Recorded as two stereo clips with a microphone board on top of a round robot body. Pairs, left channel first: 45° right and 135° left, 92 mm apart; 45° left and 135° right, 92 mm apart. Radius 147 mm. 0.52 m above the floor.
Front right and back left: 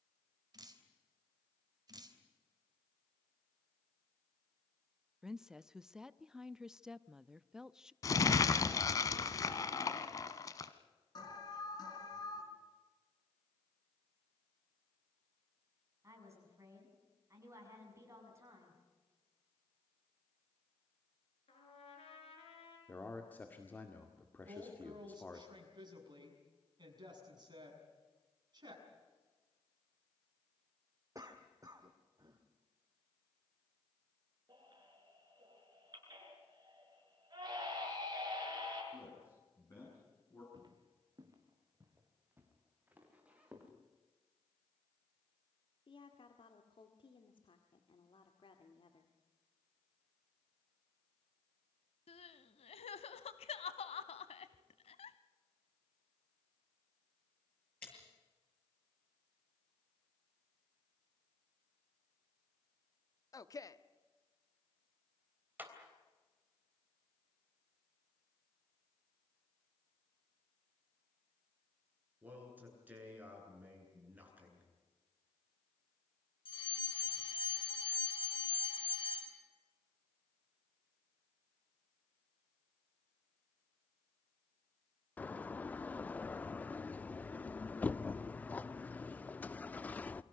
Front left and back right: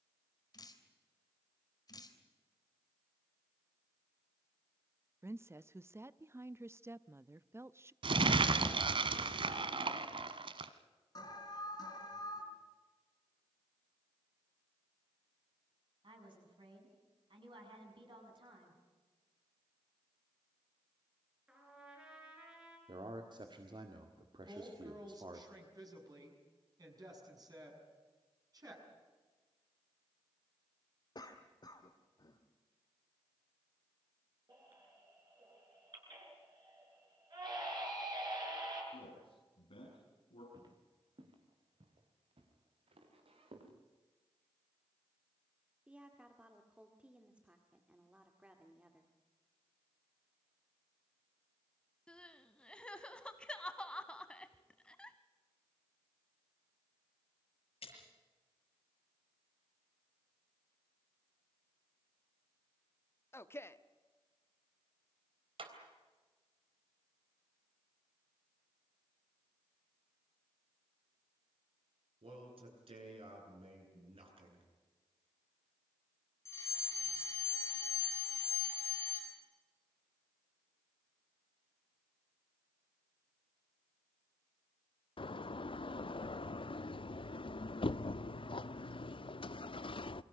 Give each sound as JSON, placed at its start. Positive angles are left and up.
{"t": 0.5, "sound": "dripping", "azimuth_deg": 90, "distance_m": 3.5}
{"t": 5.2, "sound": "a woman speaking", "azimuth_deg": -150, "distance_m": 0.7}
{"t": 8.0, "sound": "crumpling", "azimuth_deg": -100, "distance_m": 1.0}
{"t": 11.2, "sound": "an alarm", "azimuth_deg": 0, "distance_m": 5.0}
{"t": 16.0, "sound": "a woman speaking", "azimuth_deg": -165, "distance_m": 7.5}
{"t": 21.5, "sound": "a trumpet", "azimuth_deg": -55, "distance_m": 7.5}
{"t": 22.9, "sound": "a man speaking", "azimuth_deg": -115, "distance_m": 2.0}
{"t": 24.5, "sound": "a woman speaking", "azimuth_deg": 175, "distance_m": 6.5}
{"t": 31.1, "sound": "a cough", "azimuth_deg": 85, "distance_m": 2.0}
{"t": 34.5, "sound": "a baby crying", "azimuth_deg": 180, "distance_m": 7.5}
{"t": 38.9, "sound": "a man speaking", "azimuth_deg": 15, "distance_m": 7.5}
{"t": 40.5, "sound": "footsteps", "azimuth_deg": 180, "distance_m": 3.0}
{"t": 45.9, "sound": "a woman speaking", "azimuth_deg": -60, "distance_m": 2.0}
{"t": 52.1, "sound": "crying", "azimuth_deg": -35, "distance_m": 0.6}
{"t": 57.8, "sound": "a splash", "azimuth_deg": 35, "distance_m": 8.0}
{"t": 63.3, "sound": "a man speaking", "azimuth_deg": -10, "distance_m": 1.4}
{"t": 65.6, "sound": "a clap", "azimuth_deg": -155, "distance_m": 3.5}
{"t": 72.2, "sound": "a man speaking", "azimuth_deg": -155, "distance_m": 9.0}
{"t": 76.5, "sound": "a fire alarm", "azimuth_deg": -15, "distance_m": 8.5}
{"t": 85.2, "sound": "a door slam", "azimuth_deg": 25, "distance_m": 0.7}